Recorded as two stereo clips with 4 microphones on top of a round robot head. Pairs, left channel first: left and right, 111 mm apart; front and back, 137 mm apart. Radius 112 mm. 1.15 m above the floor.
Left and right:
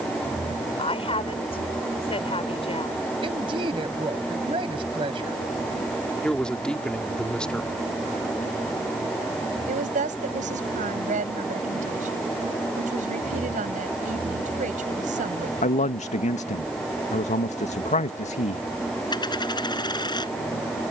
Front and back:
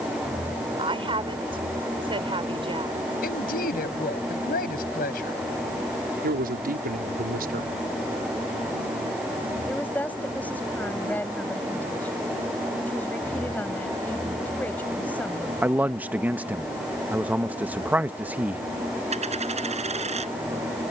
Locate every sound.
0.8 s a woman speaking: 125° left
3.2 s a woman speaking: 30° right
6.2 s a man speaking: 175° left
9.7 s a woman speaking: 80° right
15.6 s a man speaking: 100° left
19.1 s a dropped coin: 140° left